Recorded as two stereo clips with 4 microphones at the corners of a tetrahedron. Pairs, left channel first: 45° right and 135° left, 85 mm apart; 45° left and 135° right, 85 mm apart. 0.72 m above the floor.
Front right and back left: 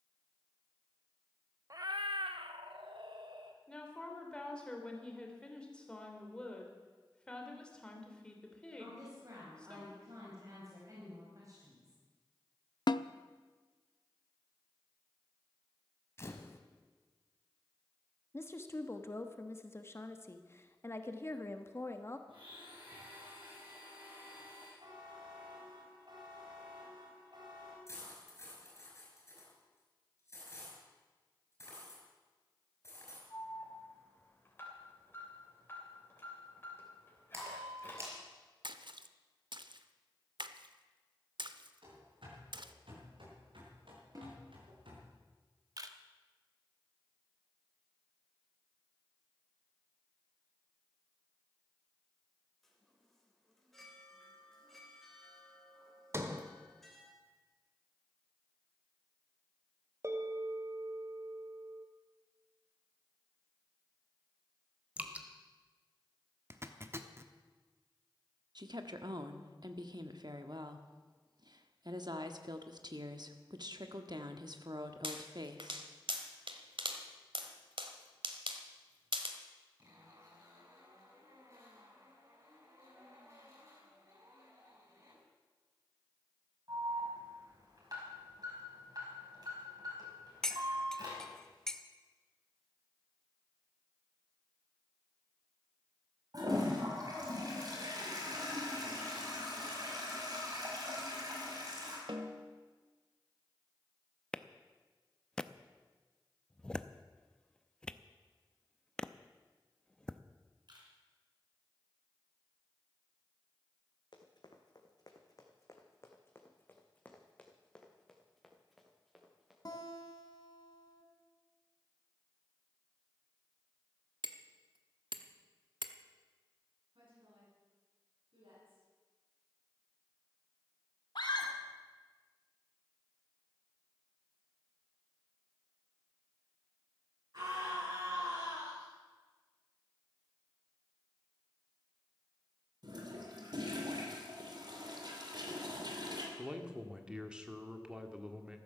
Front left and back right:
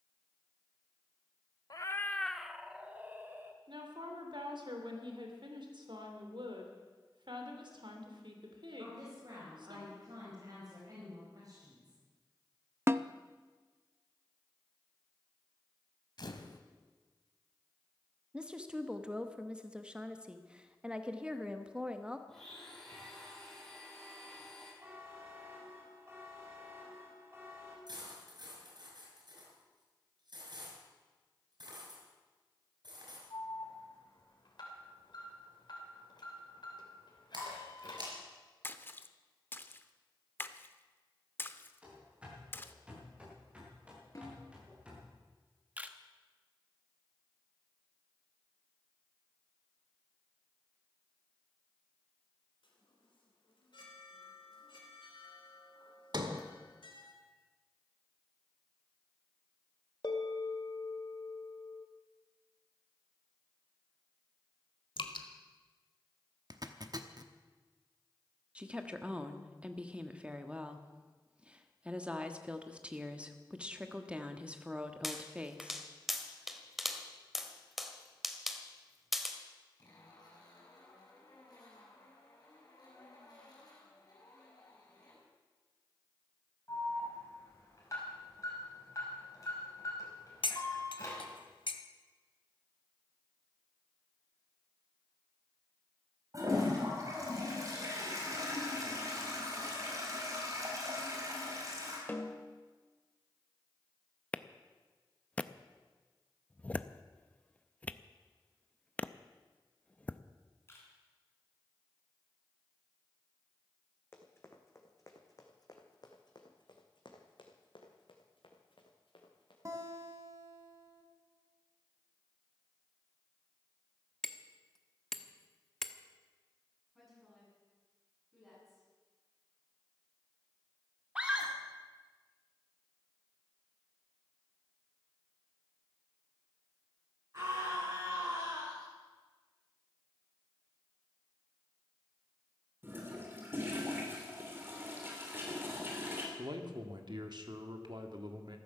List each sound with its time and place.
1.7 s a cat meowing: 85° left, 0.6 m; by 3.6 s 160° left, 1.7 m
3.7 s a woman speaking: 125° right, 3 m
8.8 s a woman speaking: straight behind, 4.5 m
12.9 s a snare drum: 75° right, 0.5 m
16.2 s a camera shutter: 15° left, 1.5 m
18.3 s a woman speaking: 70° right, 1.1 m
22.3 s a blender: 125° left, 6 m
24.8 s a buzzer: 165° left, 4.5 m
27.9 s cutlery clinking: 105° right, 6 m
33.3 s an alarm: 15° left, 3 m
37.3 s a splash: 170° right, 4.5 m
38.6 s a splash: 110° left, 0.7 m
41.8 s running footsteps: 150° left, 9 m; by 45.1 s 145° left, 5.5 m
44.1 s a snare drum: 90° left, 5.5 m
45.8 s a camera shutter: 155° left, 1.0 m
52.6 s a chime: 40° left, 3 m
56.1 s a sliding door: 165° right, 1.4 m
60.0 s a bell: 80° left, 1.6 m
65.0 s dripping: 60° left, 1.5 m
66.5 s a zipper: 170° right, 1.0 m
68.5 s a woman speaking: 150° left, 1.3 m
75.0 s a pop: 135° left, 1.5 m
79.8 s a zipper: 80° left, 6.5 m
86.7 s an alarm: 95° left, 5 m
90.4 s cutlery clinking: 40° left, 1.0 m
96.3 s a toilet flushing: 175° left, 4 m
102.1 s a snare drum: 110° left, 1.2 m
104.3 s a clap: 10° left, 0.5 m
110.7 s a camera shutter: 100° left, 3.5 m
114.1 s running footsteps: 20° right, 2.5 m; by 119.5 s 50° left, 3 m
119.7 s a guitar: 85° right, 2.5 m
124.2 s hammering: 130° left, 1.0 m
127.0 s a woman speaking: 135° left, 8 m
131.2 s a scream: 60° right, 2.5 m
137.3 s a scream: 175° left, 10 m
142.8 s a toilet flushing: 160° left, 3 m
146.4 s a man speaking: 150° right, 1.7 m